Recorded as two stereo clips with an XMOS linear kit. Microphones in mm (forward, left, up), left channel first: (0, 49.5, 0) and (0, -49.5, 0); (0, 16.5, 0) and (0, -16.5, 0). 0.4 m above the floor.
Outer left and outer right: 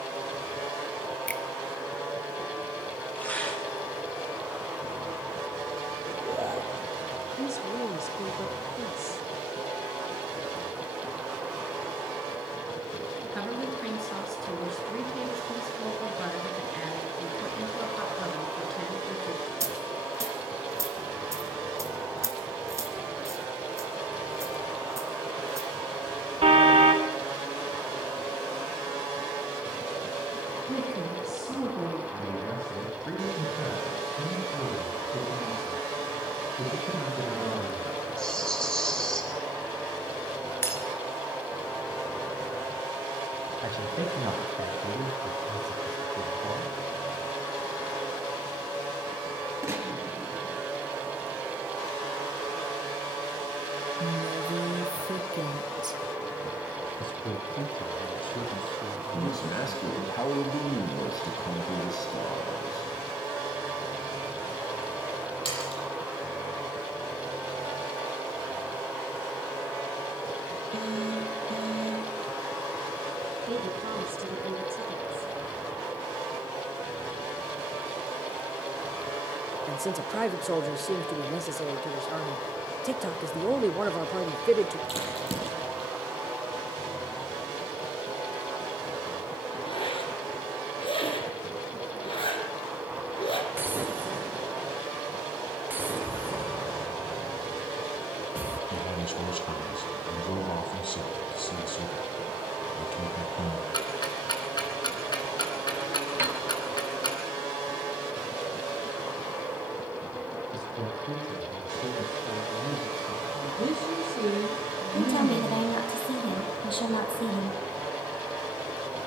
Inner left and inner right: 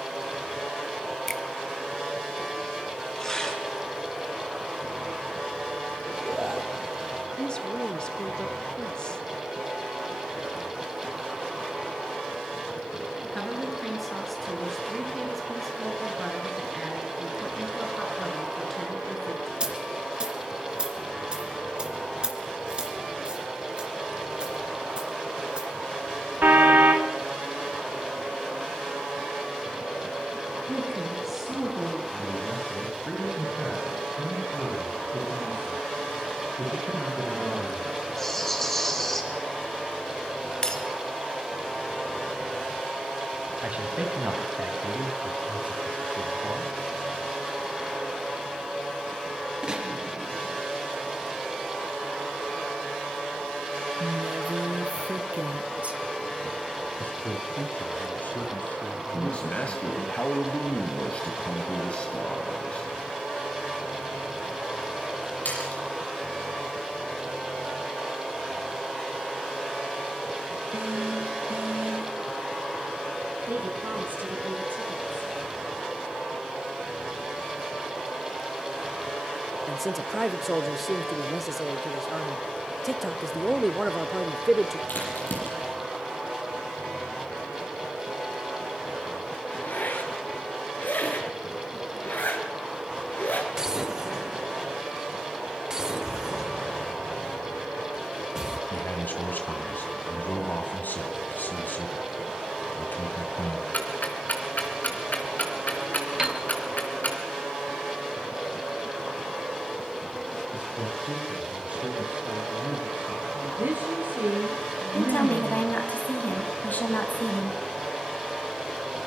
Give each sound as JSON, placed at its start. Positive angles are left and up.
{"t": 1.3, "sound": "a finger snap", "side_deg": 15, "distance_m": 1.0}
{"t": 3.1, "sound": "tearing paper", "side_deg": 20, "distance_m": 5.0}
{"t": 6.0, "sound": "a zipper", "side_deg": -25, "distance_m": 5.0}
{"t": 7.3, "sound": "a woman speaking", "side_deg": 30, "distance_m": 1.1}
{"t": 13.3, "sound": "a woman speaking", "side_deg": 5, "distance_m": 6.5}
{"t": 19.6, "sound": "a dropped coin", "side_deg": -30, "distance_m": 2.5}
{"t": 26.4, "sound": "a car horn", "side_deg": -80, "distance_m": 2.5}
{"t": 30.7, "sound": "a woman speaking", "side_deg": -5, "distance_m": 5.5}
{"t": 32.1, "sound": "a man speaking", "side_deg": 10, "distance_m": 7.5}
{"t": 38.2, "sound": "a rattle", "side_deg": 10, "distance_m": 3.5}
{"t": 40.6, "sound": "breaking glass", "side_deg": 25, "distance_m": 2.5}
{"t": 43.6, "sound": "a man speaking", "side_deg": -45, "distance_m": 3.0}
{"t": 49.6, "sound": "a gunshot", "side_deg": -30, "distance_m": 5.0}
{"t": 54.0, "sound": "a woman speaking", "side_deg": -45, "distance_m": 1.3}
{"t": 57.0, "sound": "a man speaking", "side_deg": 60, "distance_m": 4.5}
{"t": 59.1, "sound": "a man speaking", "side_deg": 40, "distance_m": 3.0}
{"t": 65.5, "sound": "a splash", "side_deg": 65, "distance_m": 10.0}
{"t": 70.7, "sound": "an alarm", "side_deg": -70, "distance_m": 5.0}
{"t": 73.5, "sound": "a woman speaking", "side_deg": -70, "distance_m": 6.0}
{"t": 79.7, "sound": "a man speaking", "side_deg": 0, "distance_m": 0.8}
{"t": 84.9, "sound": "a crack", "side_deg": 85, "distance_m": 7.5}
{"t": 89.5, "sound": "a zipper", "side_deg": 70, "distance_m": 3.0}
{"t": 93.5, "sound": "an explosion", "side_deg": -20, "distance_m": 0.9}
{"t": 98.7, "sound": "a man speaking", "side_deg": 70, "distance_m": 3.0}
{"t": 103.7, "sound": "ticking", "side_deg": 55, "distance_m": 3.0}
{"t": 106.2, "sound": "a piano", "side_deg": -20, "distance_m": 0.9}
{"t": 110.5, "sound": "a man speaking", "side_deg": -50, "distance_m": 6.5}
{"t": 113.3, "sound": "a woman speaking", "side_deg": -80, "distance_m": 7.0}
{"t": 114.9, "sound": "a woman speaking", "side_deg": 65, "distance_m": 3.5}